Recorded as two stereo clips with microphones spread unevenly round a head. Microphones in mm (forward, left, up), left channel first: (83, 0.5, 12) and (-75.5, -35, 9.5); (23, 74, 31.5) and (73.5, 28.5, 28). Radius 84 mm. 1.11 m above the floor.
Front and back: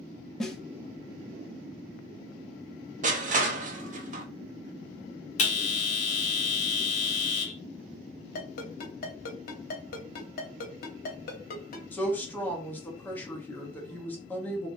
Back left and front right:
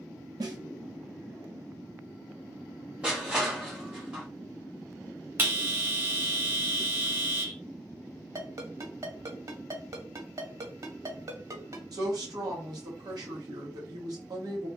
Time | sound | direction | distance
0.4 | a snare drum | 75° right | 0.6 m
3.0 | crushing | 125° right | 0.6 m
5.4 | a bell | straight ahead | 0.9 m
8.3 | a ringtone | 10° right | 0.9 m
11.9 | a woman speaking | 65° right | 1.0 m